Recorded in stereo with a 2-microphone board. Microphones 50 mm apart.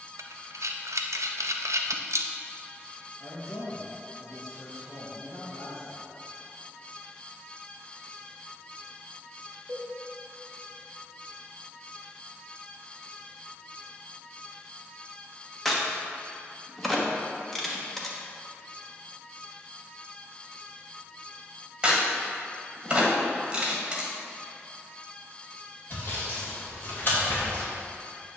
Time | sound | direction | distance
0.2 | breathing | 75° right (ahead or behind) | 0.5 m
3.2 | a man speaking | 40° left (ahead or behind) | 2 m
9.7 | a cowbell | 45° right (ahead or behind) | 1.5 m
15.7 | a crack | 5° left (ahead or behind) | 1.0 m
21.8 | a crack | 20° right (ahead or behind) | 1.7 m
25.9 | sawing | 45° left (ahead or behind) | 2 m